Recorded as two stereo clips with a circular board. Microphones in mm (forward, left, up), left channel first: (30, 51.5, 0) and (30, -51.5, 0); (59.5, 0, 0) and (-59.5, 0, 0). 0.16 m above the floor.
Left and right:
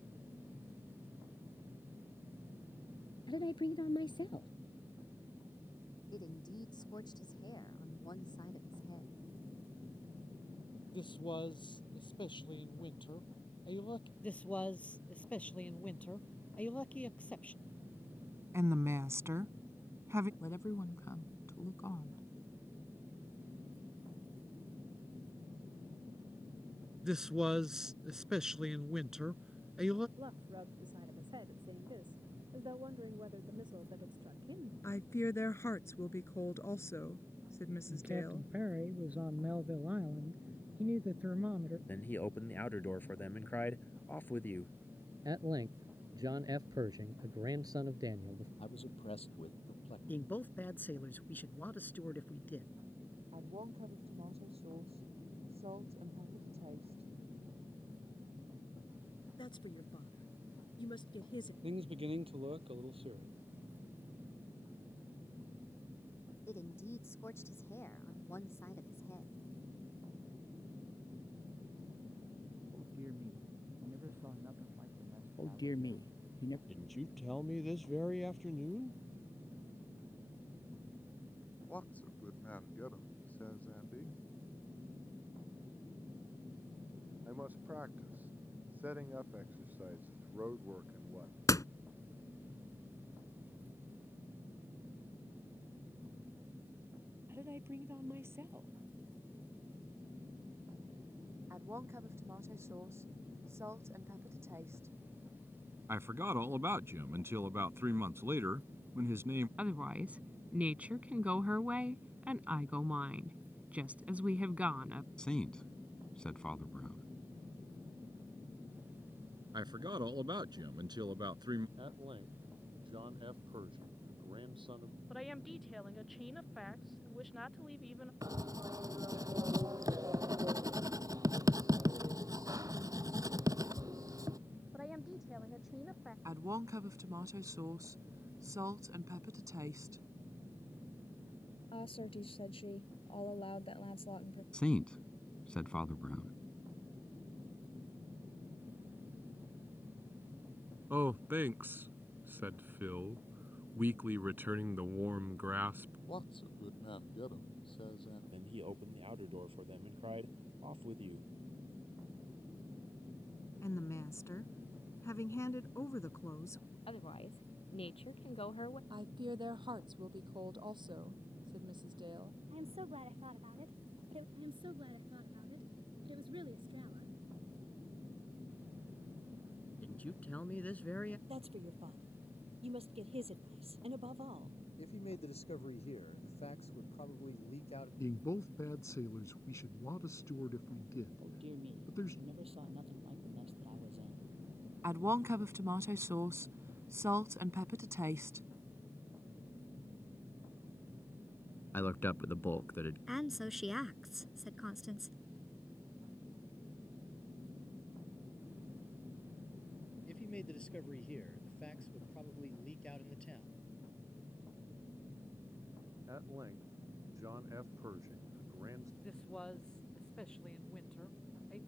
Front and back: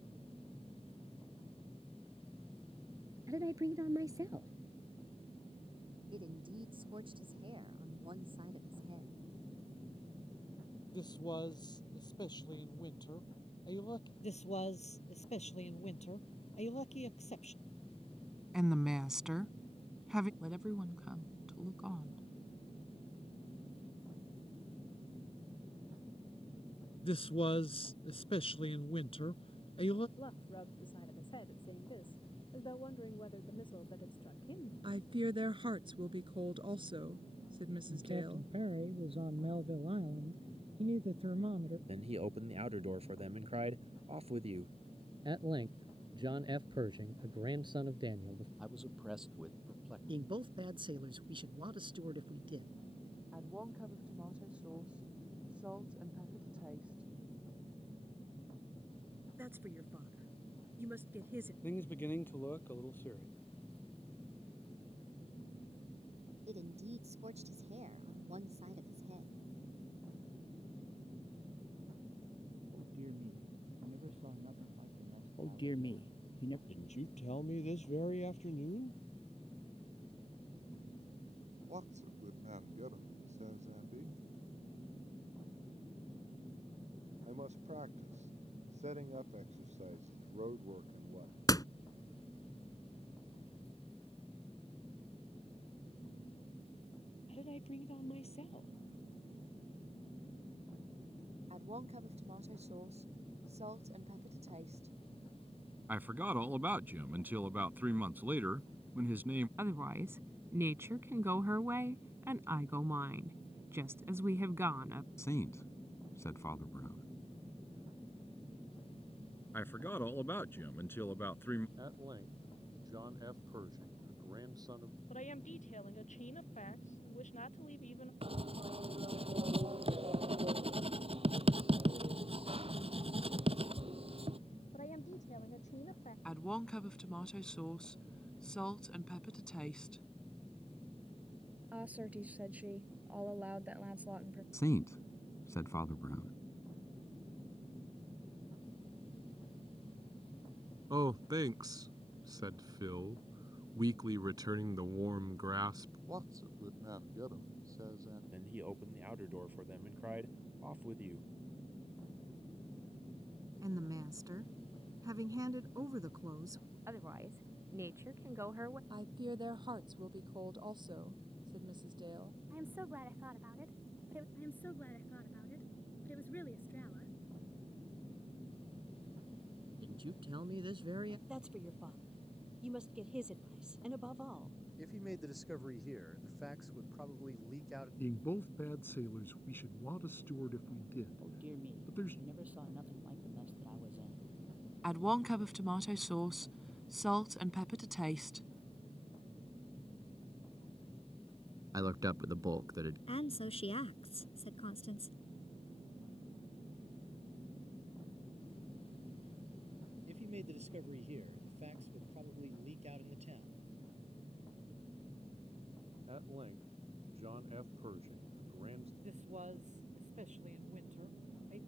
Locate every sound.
3.3 s a woman speaking: 120° left
6.1 s a woman speaking: 135° left
10.9 s a man speaking: 55° left
14.2 s a man speaking: 15° left
18.5 s a woman speaking: 100° right
20.4 s a woman speaking: 100° left
27.0 s a man speaking: 5° right
30.2 s a woman speaking: 45° right
34.8 s a woman speaking: 150° left
37.9 s a man speaking: 165° right
41.9 s a man speaking: 160° left
45.2 s a man speaking: 135° right
48.6 s a man speaking: 95° left
50.1 s a man speaking: 155° left
53.3 s a woman speaking: 100° right
59.4 s a woman speaking: 110° left
61.6 s a man speaking: 70° right
66.5 s a woman speaking: 155° left
72.7 s a man speaking: 155° right
75.4 s a man speaking: 45° left
76.7 s a man speaking: straight ahead
81.7 s a man speaking: 165° left
87.2 s a man speaking: 165° right
91.5 s a door slam: 45° left
97.3 s a woman speaking: 25° right
101.5 s a woman speaking: 155° right
105.9 s a man speaking: 120° right
109.6 s a woman speaking: 145° right
115.2 s a man speaking: 20° left
119.5 s a man speaking: 65° right
121.8 s a man speaking: 125° right
125.1 s a woman speaking: straight ahead
128.2 s writing: 145° right
134.7 s a woman speaking: 5° right
136.2 s a woman speaking: 75° right
141.7 s a woman speaking: 105° left
144.5 s a man speaking: 20° left
150.9 s a man speaking: 150° right
156.1 s a man speaking: 120° left
158.3 s a man speaking: 105° right
163.6 s a woman speaking: 135° left
166.9 s a woman speaking: 115° left
168.9 s a woman speaking: 130° right
172.5 s a woman speaking: 105° right
174.3 s a woman speaking: 70° right
179.8 s a man speaking: 160° left
181.3 s a woman speaking: 95° right
184.8 s a man speaking: 90° left
188.0 s a man speaking: 60° left
191.2 s a man speaking: 105° right
194.8 s a woman speaking: 95° right
201.7 s a man speaking: 145° left
203.1 s a woman speaking: 5° right
210.1 s a man speaking: 170° left
216.1 s a man speaking: 150° right
219.0 s a man speaking: 170° left